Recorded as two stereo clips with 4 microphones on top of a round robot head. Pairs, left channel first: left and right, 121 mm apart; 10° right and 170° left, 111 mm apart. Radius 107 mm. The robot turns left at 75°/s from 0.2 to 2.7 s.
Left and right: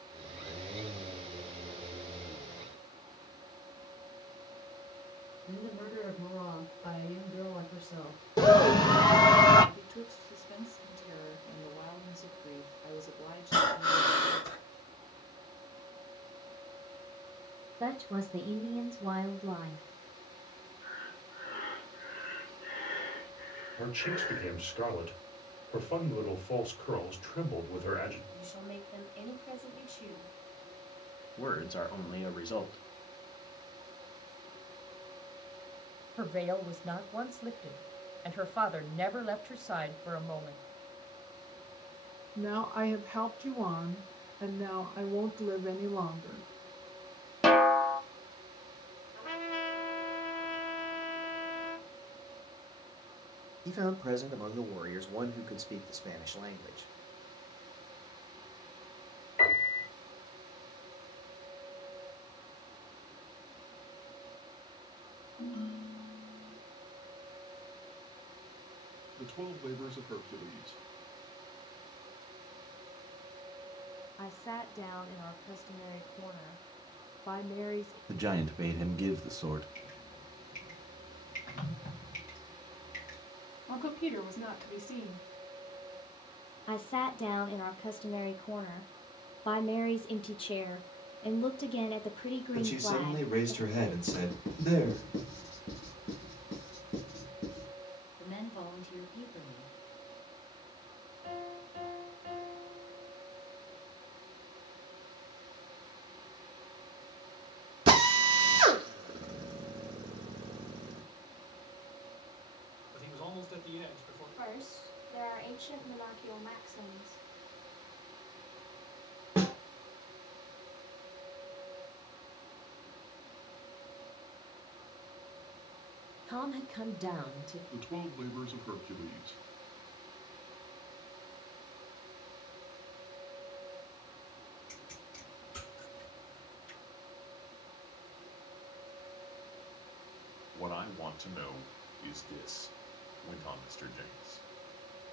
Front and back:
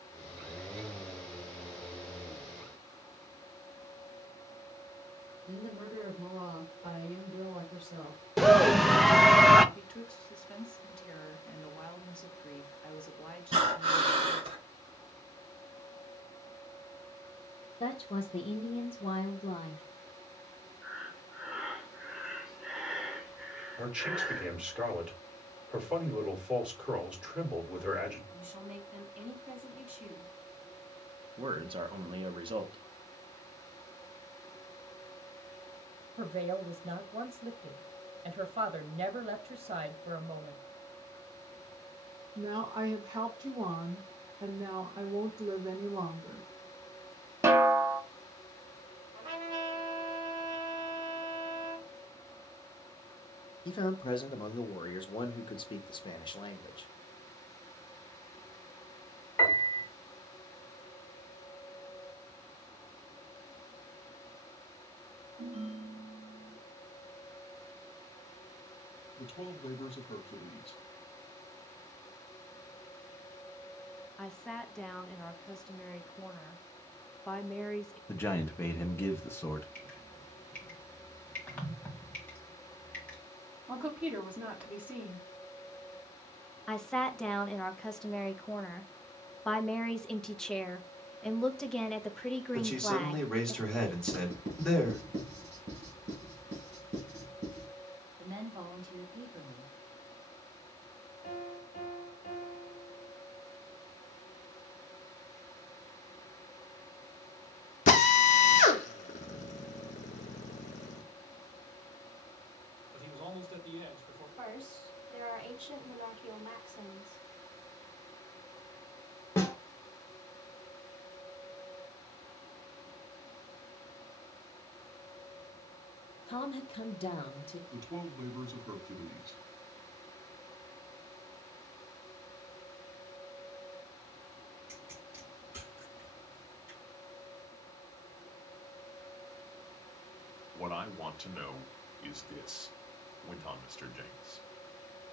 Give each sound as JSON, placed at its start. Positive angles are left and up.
{"t": 5.5, "sound": "a woman speaking", "azimuth_deg": 130, "distance_m": 2.5}
{"t": 8.4, "sound": "a scream", "azimuth_deg": 80, "distance_m": 0.7}
{"t": 9.8, "sound": "a woman speaking", "azimuth_deg": 70, "distance_m": 1.4}
{"t": 13.5, "sound": "breathing", "azimuth_deg": 140, "distance_m": 3.0}
{"t": 17.8, "sound": "a woman speaking", "azimuth_deg": -25, "distance_m": 0.7}
{"t": 20.8, "sound": "breathing", "azimuth_deg": 85, "distance_m": 0.7}
{"t": 23.8, "sound": "a man speaking", "azimuth_deg": 90, "distance_m": 2.5}
{"t": 28.3, "sound": "a woman speaking", "azimuth_deg": 95, "distance_m": 3.0}
{"t": 31.4, "sound": "a man speaking", "azimuth_deg": 135, "distance_m": 0.9}
{"t": 36.2, "sound": "a woman speaking", "azimuth_deg": -175, "distance_m": 0.9}
{"t": 42.4, "sound": "a woman speaking", "azimuth_deg": -160, "distance_m": 0.9}
{"t": 47.4, "sound": "a snare drum", "azimuth_deg": 175, "distance_m": 1.0}
{"t": 49.1, "sound": "a trumpet", "azimuth_deg": 120, "distance_m": 2.5}
{"t": 53.6, "sound": "a man speaking", "azimuth_deg": -40, "distance_m": 0.7}
{"t": 59.4, "sound": "a piano", "azimuth_deg": 55, "distance_m": 1.6}
{"t": 65.4, "sound": "a ringtone", "azimuth_deg": 140, "distance_m": 2.0}
{"t": 69.2, "sound": "a man speaking", "azimuth_deg": -5, "distance_m": 1.1}
{"t": 74.2, "sound": "a woman speaking", "azimuth_deg": 70, "distance_m": 0.7}
{"t": 78.1, "sound": "a man speaking", "azimuth_deg": -60, "distance_m": 0.6}
{"t": 79.8, "sound": "dripping", "azimuth_deg": 65, "distance_m": 1.5}
{"t": 83.7, "sound": "a woman speaking", "azimuth_deg": 95, "distance_m": 1.9}
{"t": 86.7, "sound": "a woman speaking", "azimuth_deg": 70, "distance_m": 0.8}
{"t": 92.5, "sound": "a man speaking", "azimuth_deg": 70, "distance_m": 1.8}
{"t": 94.1, "sound": "writing", "azimuth_deg": 140, "distance_m": 2.5}
{"t": 98.2, "sound": "a woman speaking", "azimuth_deg": 115, "distance_m": 1.5}
{"t": 101.2, "sound": "a piano", "azimuth_deg": -45, "distance_m": 0.7}
{"t": 107.9, "sound": "a drill", "azimuth_deg": -35, "distance_m": 0.5}
{"t": 112.9, "sound": "a man speaking", "azimuth_deg": 140, "distance_m": 1.4}
{"t": 114.4, "sound": "a woman speaking", "azimuth_deg": 135, "distance_m": 3.0}
{"t": 119.4, "sound": "a snare drum", "azimuth_deg": -45, "distance_m": 0.9}
{"t": 126.3, "sound": "a woman speaking", "azimuth_deg": -5, "distance_m": 0.7}
{"t": 127.7, "sound": "a man speaking", "azimuth_deg": -165, "distance_m": 1.3}
{"t": 134.7, "sound": "a pop", "azimuth_deg": 100, "distance_m": 4.0}
{"t": 140.6, "sound": "a man speaking", "azimuth_deg": 90, "distance_m": 1.1}